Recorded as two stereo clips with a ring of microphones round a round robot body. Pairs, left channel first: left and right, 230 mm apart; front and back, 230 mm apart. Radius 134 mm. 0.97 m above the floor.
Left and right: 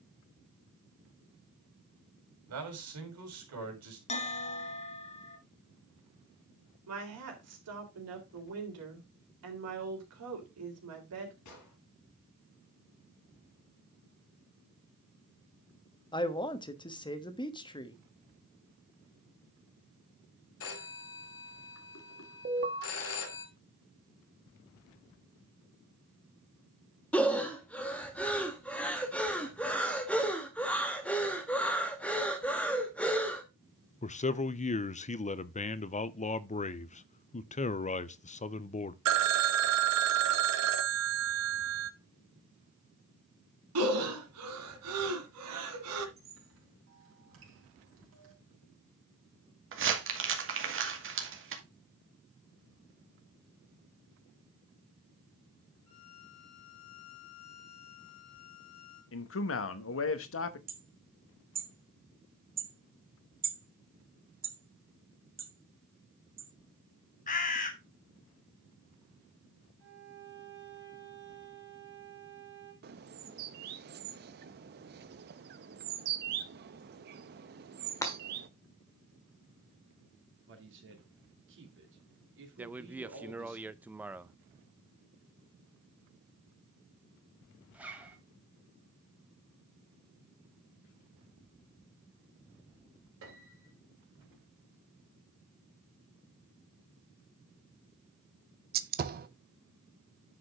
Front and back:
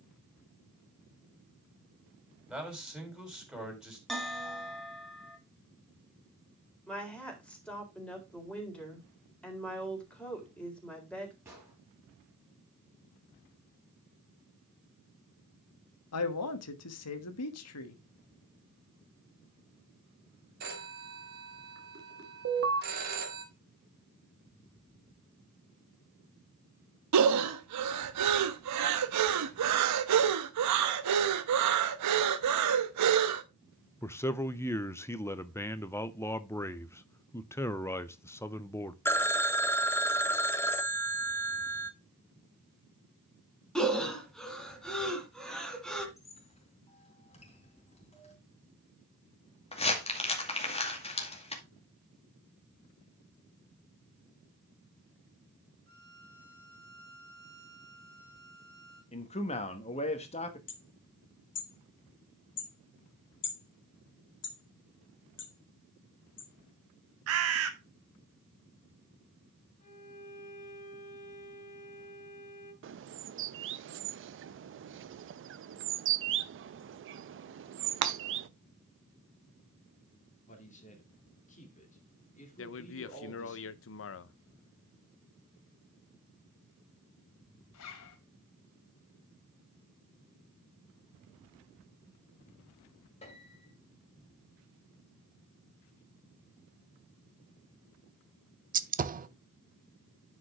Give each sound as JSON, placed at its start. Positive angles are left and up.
{"t": 2.5, "sound": "a man speaking", "azimuth_deg": -95, "distance_m": 4.0}
{"t": 4.1, "sound": "a bell", "azimuth_deg": 90, "distance_m": 0.8}
{"t": 6.9, "sound": "a woman speaking", "azimuth_deg": -85, "distance_m": 4.0}
{"t": 11.4, "sound": "an explosion", "azimuth_deg": 100, "distance_m": 5.5}
{"t": 16.1, "sound": "a man speaking", "azimuth_deg": 20, "distance_m": 1.3}
{"t": 20.6, "sound": "a phone ringing", "azimuth_deg": 125, "distance_m": 1.8}
{"t": 22.4, "sound": "an alarm", "azimuth_deg": -150, "distance_m": 1.4}
{"t": 27.1, "sound": "breathing", "azimuth_deg": 175, "distance_m": 0.9}
{"t": 34.0, "sound": "a man speaking", "azimuth_deg": 70, "distance_m": 0.6}
{"t": 39.0, "sound": "a phone ringing", "azimuth_deg": -80, "distance_m": 0.8}
{"t": 43.8, "sound": "breathing", "azimuth_deg": -85, "distance_m": 1.8}
{"t": 46.2, "sound": "a squeak", "azimuth_deg": -65, "distance_m": 3.0}
{"t": 49.7, "sound": "crumpling", "azimuth_deg": -65, "distance_m": 2.5}
{"t": 55.9, "sound": "a violin", "azimuth_deg": 130, "distance_m": 5.5}
{"t": 59.1, "sound": "a man speaking", "azimuth_deg": 65, "distance_m": 1.2}
{"t": 60.7, "sound": "hammering", "azimuth_deg": -40, "distance_m": 1.6}
{"t": 67.3, "sound": "a bird", "azimuth_deg": 150, "distance_m": 1.3}
{"t": 69.8, "sound": "a violin", "azimuth_deg": -55, "distance_m": 3.5}
{"t": 72.8, "sound": "a bird", "azimuth_deg": -145, "distance_m": 0.6}
{"t": 78.0, "sound": "breaking glass", "azimuth_deg": 170, "distance_m": 1.4}
{"t": 80.5, "sound": "a man speaking", "azimuth_deg": -55, "distance_m": 2.5}
{"t": 82.6, "sound": "a man speaking", "azimuth_deg": -10, "distance_m": 0.7}
{"t": 87.7, "sound": "a zipper", "azimuth_deg": -5, "distance_m": 1.6}
{"t": 93.2, "sound": "a piano", "azimuth_deg": -65, "distance_m": 3.5}
{"t": 98.7, "sound": "a gunshot", "azimuth_deg": -130, "distance_m": 0.7}